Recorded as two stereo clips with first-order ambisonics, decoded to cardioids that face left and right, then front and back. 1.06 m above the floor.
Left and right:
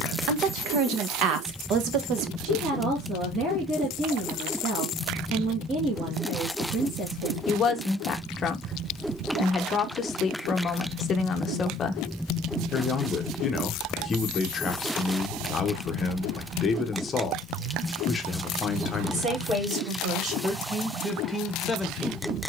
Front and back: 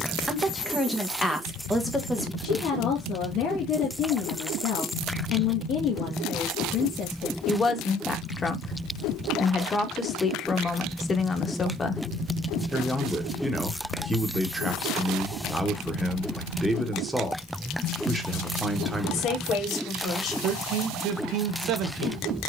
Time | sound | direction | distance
0.3 | a woman speaking | 90° right | 1.0 m
2.4 | a woman speaking | 30° right | 2 m
7.5 | a woman speaking | 55° left | 0.8 m
12.7 | a man speaking | 100° left | 0.8 m
19.1 | a woman speaking | 45° right | 3.5 m
20.4 | a man speaking | 175° left | 1.2 m